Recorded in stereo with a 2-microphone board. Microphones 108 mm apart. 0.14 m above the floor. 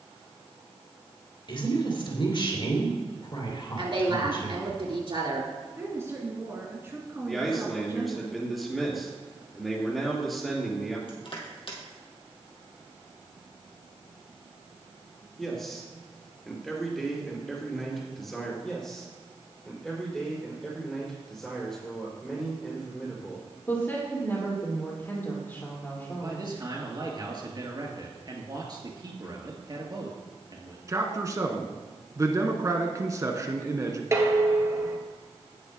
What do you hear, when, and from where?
1.5 s a woman speaking: 50° left (ahead or behind), 3 m
3.8 s a woman speaking: 55° right (ahead or behind), 2.5 m
5.8 s a woman speaking: 25° right (ahead or behind), 1.7 m
7.3 s a man speaking: centre (ahead or behind), 3 m
11.1 s crushing: 55° left (ahead or behind), 2.5 m
15.4 s a man speaking: centre (ahead or behind), 2.5 m
18.6 s a man speaking: 5° left (ahead or behind), 4.5 m
23.7 s a woman speaking: 20° left (ahead or behind), 4 m
26.1 s a man speaking: 40° right (ahead or behind), 2.5 m
30.9 s a man speaking: 30° right (ahead or behind), 1.2 m
34.1 s dishes clattering: 30° right (ahead or behind), 1.5 m